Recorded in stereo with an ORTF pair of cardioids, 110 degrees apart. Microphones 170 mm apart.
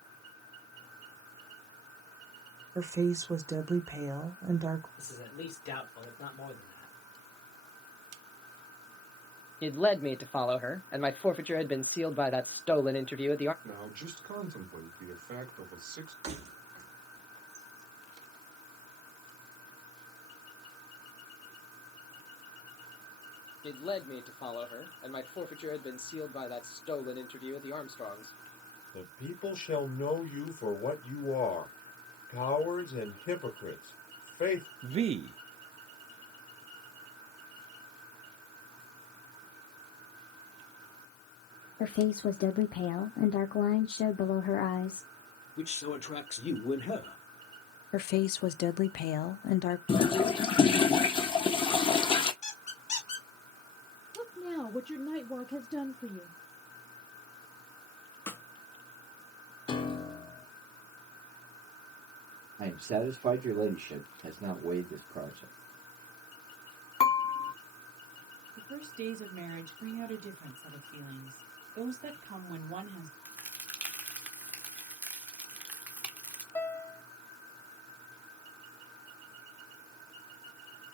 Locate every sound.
2.8 s a woman speaking: 15° right, 1.3 m
5.0 s a man speaking: 65° left, 2.5 m
9.6 s a man speaking: 10° left, 0.8 m
13.6 s a man speaking: 60° right, 2 m
16.2 s keys jangling: 45° right, 1.4 m
23.6 s a man speaking: 35° left, 1.2 m
28.9 s a man speaking: 50° left, 2.0 m
34.8 s a man speaking: 40° right, 0.6 m
41.8 s a woman speaking: 65° left, 0.7 m
45.6 s a man speaking: 40° left, 1.5 m
47.9 s a woman speaking: 70° left, 0.6 m
49.9 s a toilet flushing: 30° left, 0.8 m
52.4 s a squeak: 50° left, 2.5 m
54.1 s a woman speaking: 5° left, 1.1 m
58.3 s a snare drum: 15° left, 0.9 m
59.7 s a piano: 30° left, 0.6 m
62.6 s a man speaking: 50° right, 1.5 m
67.0 s dishes clattering: 40° left, 2.0 m
68.6 s a woman speaking: 50° right, 1.9 m
73.2 s a crack: 10° right, 1.2 m
76.5 s a piano: 15° left, 0.8 m